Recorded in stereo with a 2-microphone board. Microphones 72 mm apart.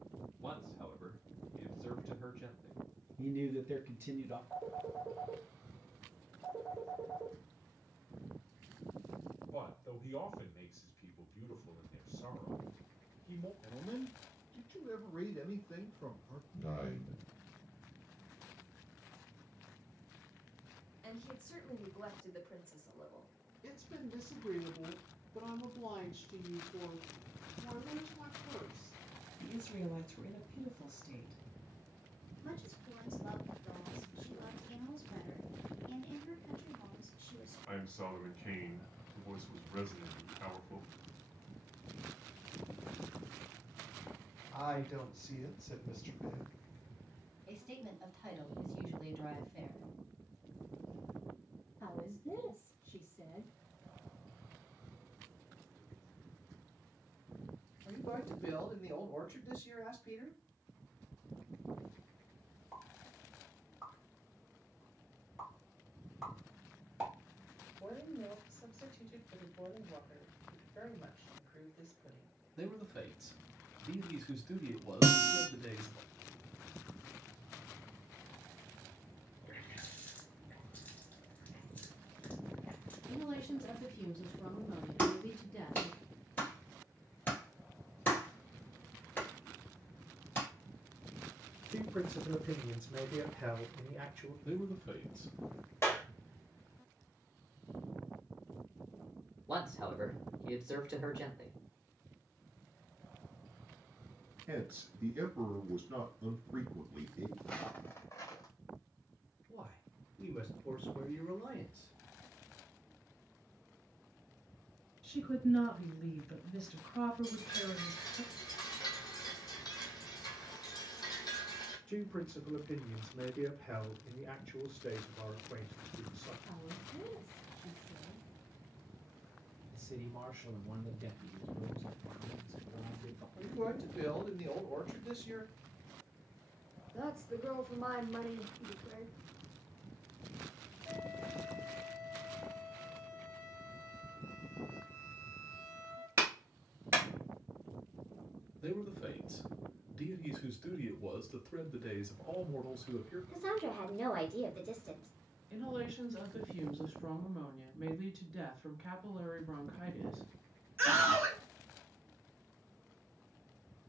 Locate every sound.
0.4 s a man speaking: 5° left (ahead or behind), 2 m
3.2 s a man speaking: 20° right (ahead or behind), 1.9 m
4.5 s a phone ringing: 10° left (ahead or behind), 1.4 m
9.5 s a man speaking: 45° left (ahead or behind), 1.6 m
13.6 s a man speaking: 20° left (ahead or behind), 1.5 m
16.5 s a man speaking: 20° left (ahead or behind), 1.2 m
21.0 s a woman speaking: 15° left (ahead or behind), 1.7 m
23.6 s a woman speaking: 5° left (ahead or behind), 1.4 m
29.4 s a woman speaking: 15° left (ahead or behind), 2 m
32.4 s a woman speaking: 25° left (ahead or behind), 1.3 m
37.7 s a man speaking: 20° left (ahead or behind), 1.5 m
44.5 s a woman speaking: 15° left (ahead or behind), 2.0 m
47.5 s a woman speaking: 5° right (ahead or behind), 1.6 m
51.8 s a woman speaking: 30° left (ahead or behind), 1.5 m
57.9 s a man speaking: 30° left (ahead or behind), 1.7 m
62.7 s a pop: 10° right (ahead or behind), 1.2 m
67.8 s a woman speaking: 15° left (ahead or behind), 1.9 m
72.6 s a man speaking: 5° left (ahead or behind), 1.9 m
75.0 s a guitar: 45° right (ahead or behind), 0.6 m
79.4 s a running tap: 20° left (ahead or behind), 1.0 m
83.1 s a woman speaking: 15° left (ahead or behind), 2 m
85.0 s a clap: 25° left (ahead or behind), 1.6 m
91.7 s a man speaking: 10° right (ahead or behind), 1.7 m
94.4 s a man speaking: 15° left (ahead or behind), 1.7 m
95.8 s a clap: 40° left (ahead or behind), 1.3 m
99.5 s a man speaking: 10° right (ahead or behind), 1.4 m
104.5 s a man speaking: 30° right (ahead or behind), 1.3 m
107.4 s footsteps: 5° left (ahead or behind), 0.9 m; by 108.5 s 65° left (ahead or behind), 1.0 m
109.5 s a man speaking: 15° left (ahead or behind), 1.2 m
115.0 s a woman speaking: 5° left (ahead or behind), 1.3 m
117.2 s a chime: 70° left (ahead or behind), 0.9 m
121.9 s a man speaking: 10° left (ahead or behind), 1.2 m
126.5 s a woman speaking: 15° left (ahead or behind), 2.5 m
129.7 s a man speaking: 30° right (ahead or behind), 1.9 m
133.4 s a man speaking: 5° right (ahead or behind), 1.5 m
136.9 s a woman speaking: 10° left (ahead or behind), 1.2 m
140.8 s a flute: 15° right (ahead or behind), 1.6 m
146.2 s a clap: 30° right (ahead or behind), 1.2 m
148.6 s a man speaking: 15° left (ahead or behind), 1.2 m
153.3 s a woman speaking: 10° left (ahead or behind), 1.6 m
155.5 s a woman speaking: 5° right (ahead or behind), 1.1 m
160.8 s a scream: 30° right (ahead or behind), 1.2 m